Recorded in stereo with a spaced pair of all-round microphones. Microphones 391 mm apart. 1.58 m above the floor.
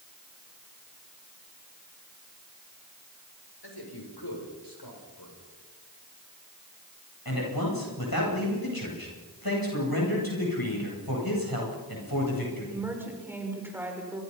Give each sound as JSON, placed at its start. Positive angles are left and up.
{"t": 3.6, "sound": "a man speaking", "side_deg": 75, "distance_m": 7.5}
{"t": 7.2, "sound": "a man speaking", "side_deg": 60, "distance_m": 10.0}
{"t": 12.7, "sound": "a woman speaking", "side_deg": -5, "distance_m": 5.0}